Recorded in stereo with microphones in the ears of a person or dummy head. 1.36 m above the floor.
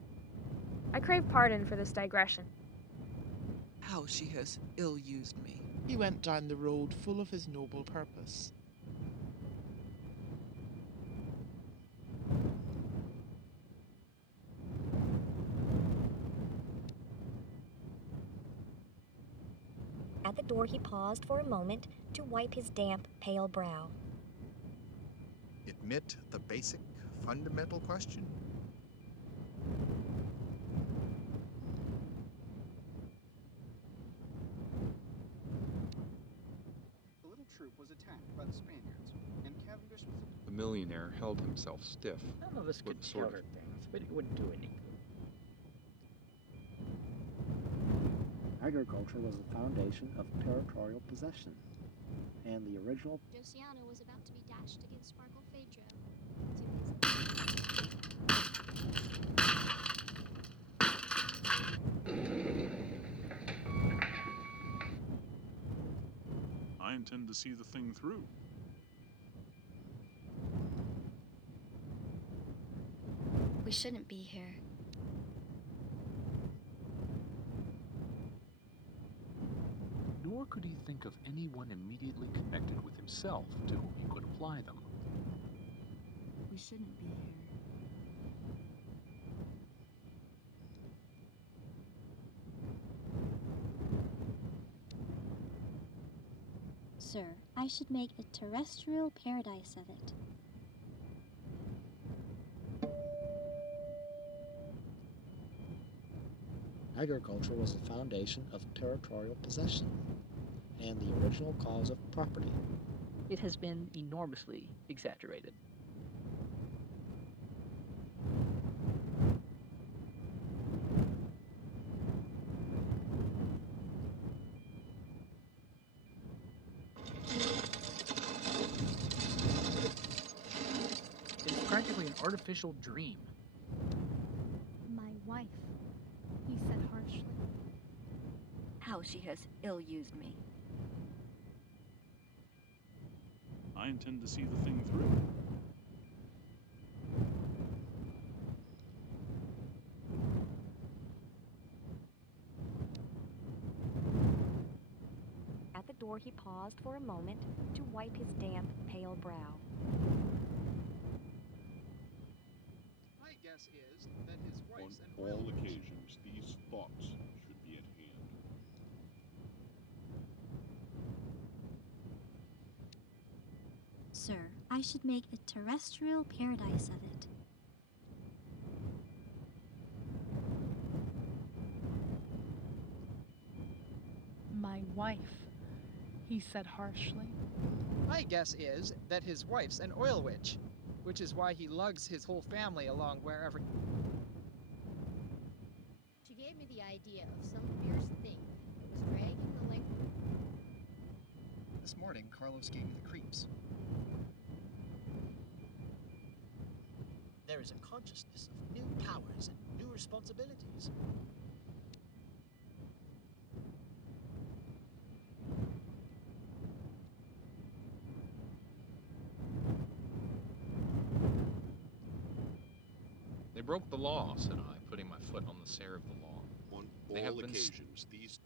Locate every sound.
0.9 s a woman speaking: 15° left (ahead or behind)
3.8 s a woman speaking: 80° right
5.9 s a woman speaking: 45° right (ahead or behind)
20.2 s a woman speaking: 35° right (ahead or behind)
25.7 s a man speaking: 75° left (ahead or behind)
37.2 s a man speaking: 15° right (ahead or behind)
40.5 s a man speaking: centre (ahead or behind)
42.4 s a man speaking: 85° right
48.6 s a man speaking: 65° right (ahead or behind)
53.3 s a woman speaking: 80° right
57.0 s breaking glass: 10° left (ahead or behind)
62.1 s a sliding door: centre (ahead or behind)
66.8 s a man speaking: 70° right (ahead or behind)
73.7 s a woman speaking: centre (ahead or behind)
80.2 s a man speaking: 25° left (ahead or behind)
86.5 s a woman speaking: 70° left (ahead or behind)
97.0 s a woman speaking: 25° left (ahead or behind)
102.8 s a guitar: 20° right (ahead or behind)
106.9 s a man speaking: 35° left (ahead or behind)
113.3 s a man speaking: 5° right (ahead or behind)
127.0 s crushing: 35° right (ahead or behind)
131.4 s a man speaking: 25° right (ahead or behind)
134.9 s a woman speaking: 45° right (ahead or behind)
138.8 s a woman speaking: 5° right (ahead or behind)
143.8 s a man speaking: 40° right (ahead or behind)
155.7 s a woman speaking: 15° left (ahead or behind)
163.2 s a woman speaking: 80° right
164.8 s a man speaking: 40° left (ahead or behind)
174.1 s a woman speaking: 80° left
184.5 s a woman speaking: 10° right (ahead or behind)
188.1 s a woman speaking: 75° right (ahead or behind)
196.2 s a woman speaking: 60° left (ahead or behind)
201.8 s a man speaking: 70° left (ahead or behind)
207.5 s a man speaking: 85° right
223.6 s a man speaking: 5° right (ahead or behind)
226.7 s a man speaking: 70° right (ahead or behind)